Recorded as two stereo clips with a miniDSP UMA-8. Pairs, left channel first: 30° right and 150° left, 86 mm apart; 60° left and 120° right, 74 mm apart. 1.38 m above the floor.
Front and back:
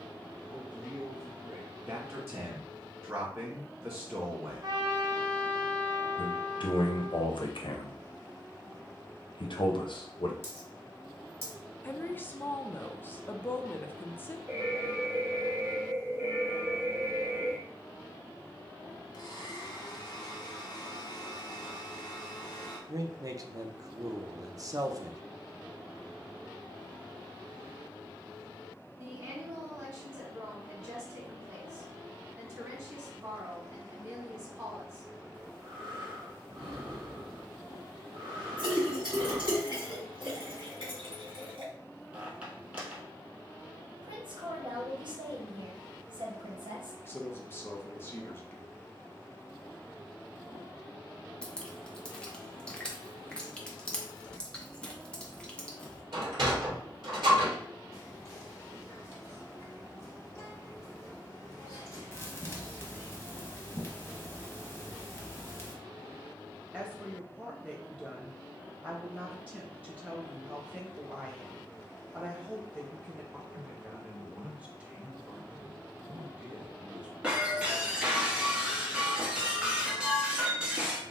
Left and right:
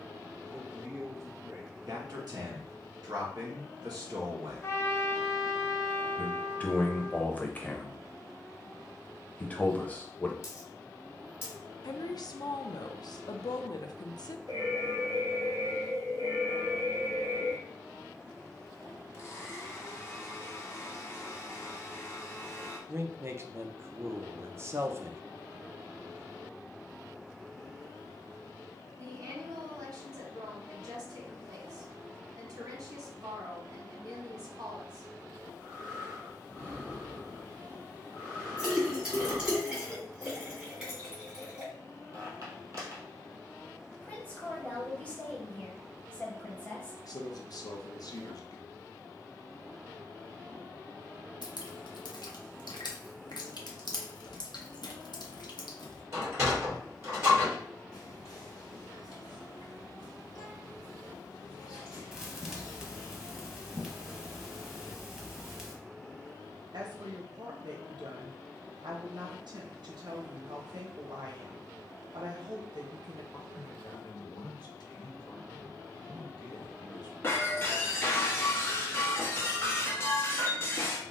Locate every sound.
0.5 s a man speaking: 170° left, 1.9 m; by 1.8 s 155° right, 2 m
1.9 s a man speaking: 150° right, 1.8 m
4.6 s a trumpet: 115° left, 0.7 m
6.2 s a man speaking: 10° right, 0.7 m
10.4 s a dropped coin: 20° left, 1.6 m
11.8 s a woman speaking: 35° left, 0.5 m
14.5 s an alarm: 150° right, 1.8 m
19.1 s a blender: 5° left, 0.9 m
22.9 s a man speaking: 170° right, 0.5 m
29.0 s a woman speaking: 155° right, 1.9 m
35.3 s breathing: straight behind, 2 m
38.6 s a splash: 165° left, 1.9 m
42.1 s a squeak: 145° right, 1.9 m
44.0 s a woman speaking: 130° left, 1.1 m
47.0 s a man speaking: 35° left, 0.8 m
51.4 s dripping: 50° left, 0.7 m
56.1 s a sliding door: straight behind, 1.9 m
57.9 s whispering: 30° left, 0.9 m
62.1 s a thud: 40° right, 1.3 m
66.7 s a woman speaking: 135° right, 0.8 m
73.3 s a man speaking: 75° left, 1.0 m
77.2 s breaking glass: 80° left, 0.8 m